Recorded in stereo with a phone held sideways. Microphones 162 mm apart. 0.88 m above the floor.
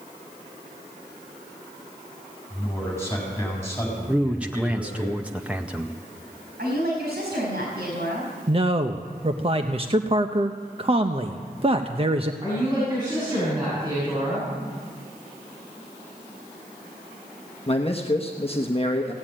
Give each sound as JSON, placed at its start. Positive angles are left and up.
{"t": 2.5, "sound": "a man speaking", "side_deg": 15, "distance_m": 6.5}
{"t": 4.1, "sound": "a man speaking", "side_deg": -10, "distance_m": 0.6}
{"t": 6.6, "sound": "a woman speaking", "side_deg": -85, "distance_m": 5.0}
{"t": 8.5, "sound": "a man speaking", "side_deg": -35, "distance_m": 0.7}
{"t": 12.4, "sound": "a woman speaking", "side_deg": -25, "distance_m": 7.5}
{"t": 17.7, "sound": "a man speaking", "side_deg": 35, "distance_m": 1.1}